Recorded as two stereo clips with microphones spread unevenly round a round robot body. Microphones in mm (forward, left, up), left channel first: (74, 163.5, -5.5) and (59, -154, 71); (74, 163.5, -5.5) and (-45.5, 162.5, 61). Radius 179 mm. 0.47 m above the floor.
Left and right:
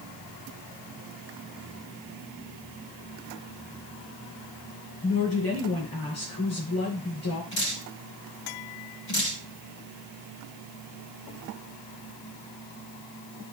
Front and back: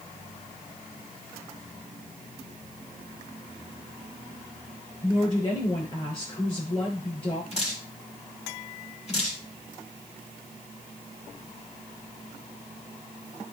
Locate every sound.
5.0 s a woman speaking: 45° left, 6.5 m
7.5 s dripping: 30° left, 7 m